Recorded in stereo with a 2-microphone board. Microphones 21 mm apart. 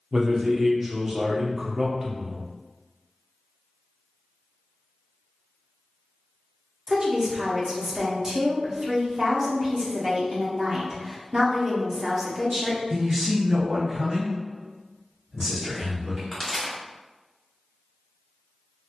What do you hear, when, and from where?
0.1 s a man speaking: 30° right (ahead or behind), 0.7 m
6.9 s a woman speaking: 25° right (ahead or behind), 0.8 m
12.9 s a man speaking: 10° right (ahead or behind), 0.7 m
16.3 s a pop: 15° left (ahead or behind), 1.3 m